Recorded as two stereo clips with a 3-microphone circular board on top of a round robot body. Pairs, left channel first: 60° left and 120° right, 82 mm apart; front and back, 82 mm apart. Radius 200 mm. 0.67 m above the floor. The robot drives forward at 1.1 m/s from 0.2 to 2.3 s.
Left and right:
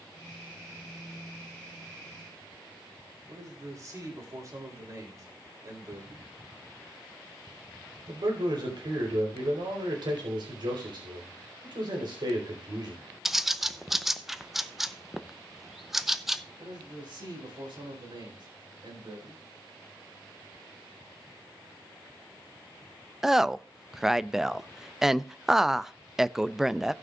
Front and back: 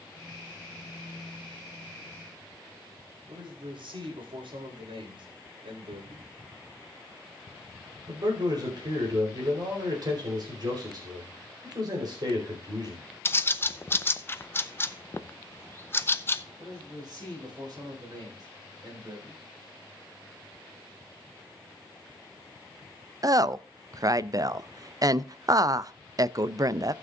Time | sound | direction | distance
3.3 | a man speaking | 170° right | 3.5 m
8.1 | a man speaking | 145° right | 4.5 m
13.2 | a bird | 35° right | 1.1 m
16.6 | a man speaking | 140° right | 9 m
23.2 | a woman speaking | 155° left | 0.7 m